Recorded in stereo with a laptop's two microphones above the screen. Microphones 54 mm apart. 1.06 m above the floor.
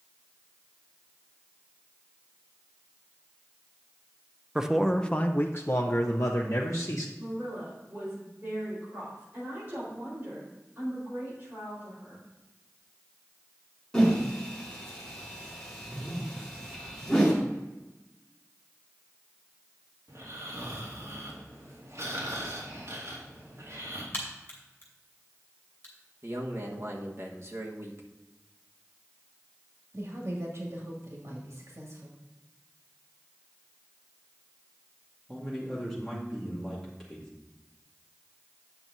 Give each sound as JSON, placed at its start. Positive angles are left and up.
{"t": 4.5, "sound": "a man speaking", "side_deg": -15, "distance_m": 0.5}
{"t": 7.2, "sound": "a woman speaking", "side_deg": -35, "distance_m": 4.5}
{"t": 13.9, "sound": "a whoosh", "side_deg": 10, "distance_m": 1.7}
{"t": 20.1, "sound": "snoring", "side_deg": -65, "distance_m": 1.9}
{"t": 24.1, "sound": "a crack", "side_deg": 35, "distance_m": 2.5}
{"t": 26.2, "sound": "a man speaking", "side_deg": -55, "distance_m": 1.3}
{"t": 29.9, "sound": "a woman speaking", "side_deg": -70, "distance_m": 2.0}
{"t": 35.3, "sound": "a man speaking", "side_deg": 10, "distance_m": 2.5}